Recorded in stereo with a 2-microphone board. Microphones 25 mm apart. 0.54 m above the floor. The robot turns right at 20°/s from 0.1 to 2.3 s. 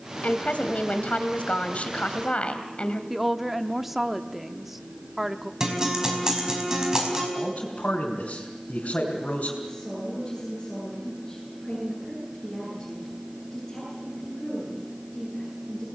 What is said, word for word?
And presently, when Toddy was gone, she caught his eye, and her... The older and more solid things. Article... All took part in this. The excitement rose... Soul which is in soul image, craving first beatitude, detect and improve, deeper.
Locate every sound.
0.2 s a woman speaking: 80° left, 2.5 m; by 3.0 s 120° left, 2.5 m
3.1 s a woman speaking: 10° right (ahead or behind), 0.7 m
5.6 s a guitar: 20° right (ahead or behind), 5 m
7.3 s a man speaking: 65° left (ahead or behind), 4 m
9.6 s a woman speaking: 10° left (ahead or behind), 9 m